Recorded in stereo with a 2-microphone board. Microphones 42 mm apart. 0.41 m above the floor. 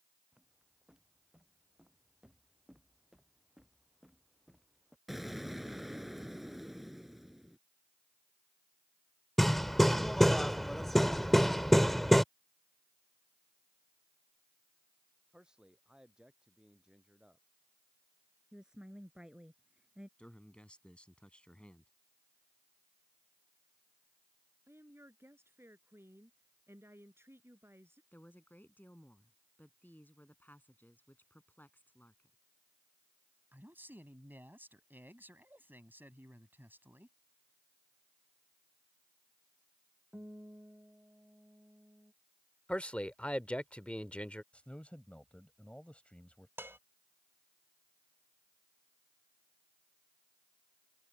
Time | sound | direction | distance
0.3 | footsteps | 20° right (ahead or behind) | ?
5.1 | an explosion | 5° right (ahead or behind) | ?
9.4 | hammering | centre (ahead or behind) | ?
15.3 | a man speaking | 15° right (ahead or behind) | ?
18.5 | a woman speaking | 15° right (ahead or behind) | ?
20.2 | a man speaking | 25° left (ahead or behind) | ?
24.7 | a woman speaking | 70° right (ahead or behind) | ?
28.1 | a woman speaking | 50° left (ahead or behind) | ?
33.5 | a man speaking | 55° right (ahead or behind) | ?
40.1 | a guitar | 30° right (ahead or behind) | ?
42.7 | a man speaking | 25° left (ahead or behind) | ?
44.5 | a man speaking | 30° left (ahead or behind) | ?
46.6 | dishes clattering | 65° right (ahead or behind) | ?